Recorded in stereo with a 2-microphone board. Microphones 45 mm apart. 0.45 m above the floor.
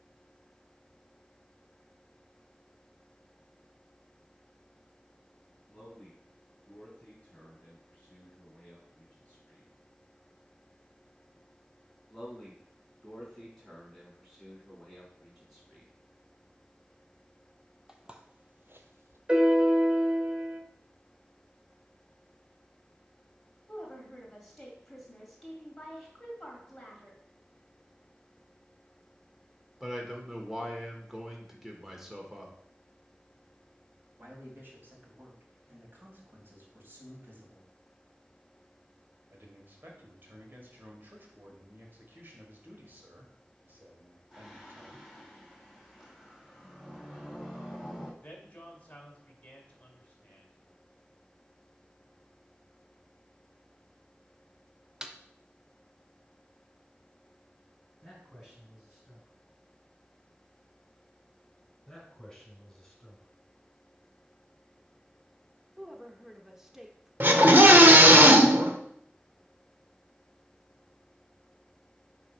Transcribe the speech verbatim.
Slowly, Dorothy turned and pursued her way up Regent Street. Slowly, Dorothy turned and pursued her way up Regent Street. Who ever heard of a state prisoner escaping by a hickory bark ladder? But I don't know why I am going to give myself up. Wiley Bishop set to work, and the consequences were soon visible. I didn't expect you to turn against your own churchwarden in the execution of his duties, sir, he said in an offended tone. Then John Silence began to understand. That question was a stump. That question was a stump. Who ever heard of a state?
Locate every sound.
5.7 s a man speaking: 30° left (ahead or behind), 4.5 m
12.1 s a man speaking: centre (ahead or behind), 4 m
17.9 s footsteps: 15° right (ahead or behind), 0.9 m; by 19.2 s 70° right (ahead or behind), 1.0 m
19.3 s a piano: 20° right (ahead or behind), 1.2 m
23.7 s a woman speaking: 5° left (ahead or behind), 2.0 m
29.8 s a man speaking: 5° right (ahead or behind), 1.3 m
34.2 s a man speaking: 50° right (ahead or behind), 2.5 m
39.3 s a man speaking: 45° right (ahead or behind), 1.9 m
44.3 s singing: centre (ahead or behind), 3.5 m
48.2 s a man speaking: 30° left (ahead or behind), 1.8 m
55.0 s a snare drum: 15° right (ahead or behind), 0.6 m
58.0 s a man speaking: 10° right (ahead or behind), 4 m
61.9 s a man speaking: 15° left (ahead or behind), 1.6 m
65.8 s a woman speaking: 5° right (ahead or behind), 0.8 m
67.2 s a scream: 40° right (ahead or behind), 1.0 m